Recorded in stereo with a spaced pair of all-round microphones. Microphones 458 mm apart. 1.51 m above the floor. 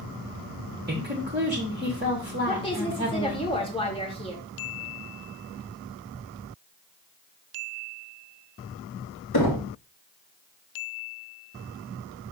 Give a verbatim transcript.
In conclusion, he fell flat. What business is it of yours why we are here?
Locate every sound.
0.9 s a woman speaking: 20° right (ahead or behind), 1.4 m
2.5 s a woman speaking: 10° left (ahead or behind), 2 m
9.3 s knocking: 50° left (ahead or behind), 1.7 m